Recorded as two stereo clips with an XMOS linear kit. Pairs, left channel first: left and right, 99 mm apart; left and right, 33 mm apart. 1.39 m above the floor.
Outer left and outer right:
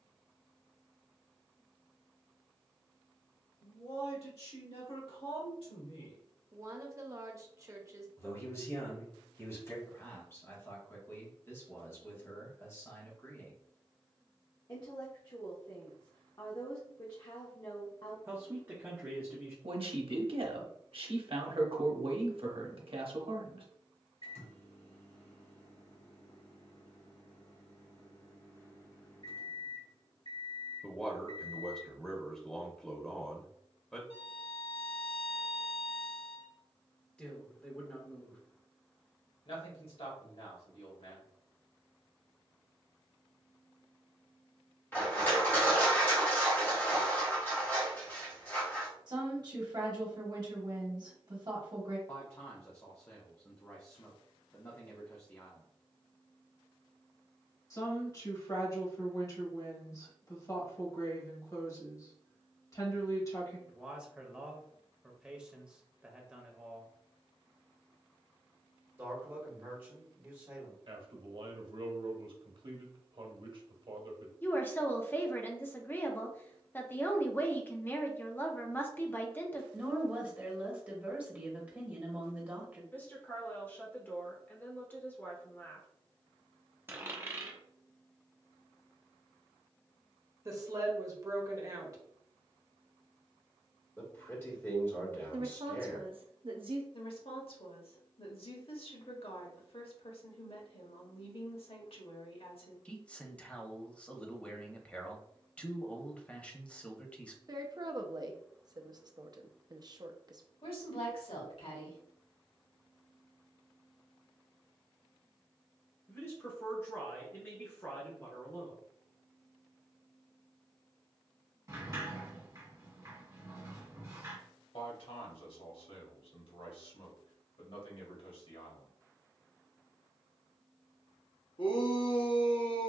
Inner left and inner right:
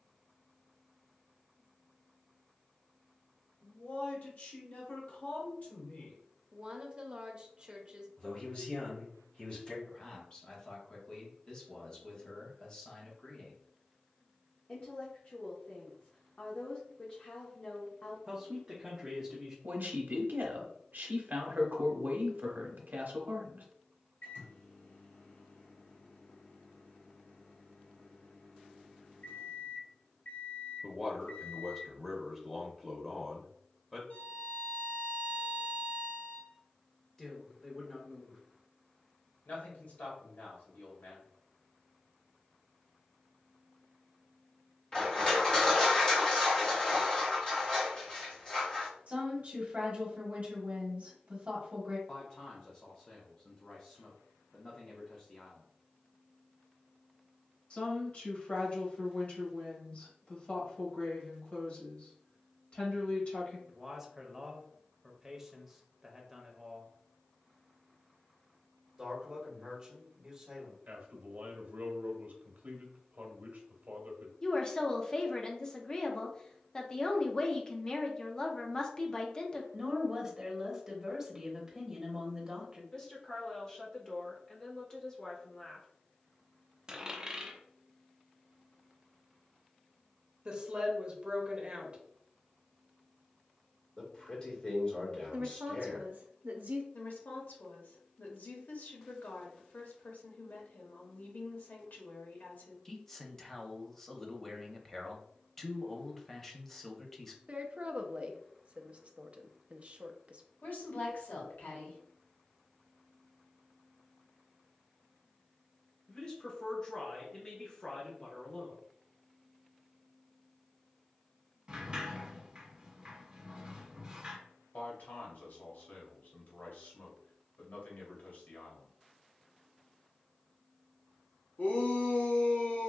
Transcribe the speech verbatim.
Why did she never come to me? Though he was young, he was very. Perhaps, I thought quickly, this was, with her, a sign of greeting. Intellectual things are those which have no out. How sweet the country is to be. When she did get up, she found her court waiting for her in the castle gardens. The water in the western rivers long flowed on, but still they would not move. Nothing can stop them now, said the old man. Some too fragile for winter winds, the thoughtful great. Five times I saw sails and thrice smoke, but nothing ever touched the island. Some too fragile for winter winds, the thoughtful grave encloses, tenderly tucking. It was her love, her patience that had done it all. Starklock, a merchant, New Salem. After the line of railroad was completed, upon which the father had. You are so ill-favored and disagreeable that the only way you can merit your lover must be by dint of. Nor was there less diversity of opinion among the doctors. Mister Carlyle shut the door and then looked at his wife and laughed. The sled was broken out. The pretty things are downstairs. The response was that Xuth- the response was that Xuthus should regard the first person who met him on leaving the sanctuary as his. Sheets and towels, a little wearing apparel, two old-fashioned silver teaspoons. Very probably, said Missus Thornton in a short. Dis- Where's some black silk, Patty? If it is preferred dry, it may be fried in butter alone. Five times I saw sails and thrice smoke, but nothing ever touched the island. Ooh!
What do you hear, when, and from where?
3.6 s a man speaking: 80° left, 1.1 m
6.5 s a woman speaking: 35° right (ahead or behind), 0.7 m
8.2 s a man speaking: 30° left (ahead or behind), 1.7 m
9.8 s a man speaking: 25° left (ahead or behind), 1.1 m
14.7 s a woman speaking: 45° left (ahead or behind), 0.8 m
18.3 s a man speaking: 20° right (ahead or behind), 0.8 m
19.6 s a man speaking: 65° right (ahead or behind), 0.9 m
24.2 s a microwave: 75° left (ahead or behind), 1.1 m
30.8 s a man speaking: 10° left (ahead or behind), 0.5 m
34.1 s a violin: 60° left (ahead or behind), 1.0 m
37.2 s a man speaking: 10° left (ahead or behind), 1.3 m
39.5 s a man speaking: 70° left (ahead or behind), 1.7 m
44.9 s crushing: 25° left (ahead or behind), 1.8 m
49.1 s a woman speaking: 45° right (ahead or behind), 1.1 m
52.1 s a man speaking: 25° left (ahead or behind), 0.7 m
57.7 s a woman speaking: 35° left (ahead or behind), 1.4 m
63.7 s a man speaking: 10° right (ahead or behind), 0.8 m
69.0 s a man speaking: 20° right (ahead or behind), 1.5 m
70.9 s a man speaking: 55° right (ahead or behind), 0.9 m
74.4 s a woman speaking: 20° left (ahead or behind), 0.6 m
79.7 s a woman speaking: 15° right (ahead or behind), 1.3 m
82.9 s a woman speaking: 20° left (ahead or behind), 1.2 m
86.9 s a dropped coin: 25° right (ahead or behind), 0.8 m
90.5 s a woman speaking: 35° right (ahead or behind), 0.9 m
94.0 s a man speaking: 25° left (ahead or behind), 1.6 m
95.3 s a woman speaking: 60° right (ahead or behind), 0.8 m
96.9 s a woman speaking: 65° left (ahead or behind), 1.0 m
102.8 s a man speaking: 15° left (ahead or behind), 0.6 m
107.5 s a woman speaking: 45° right (ahead or behind), 0.5 m
110.6 s a woman speaking: 85° left, 1.9 m
116.1 s a man speaking: 25° left (ahead or behind), 1.0 m
121.7 s a sliding door: 30° right (ahead or behind), 1.6 m
124.7 s a man speaking: 70° left (ahead or behind), 1.2 m
131.6 s a shout: 55° left (ahead or behind), 0.8 m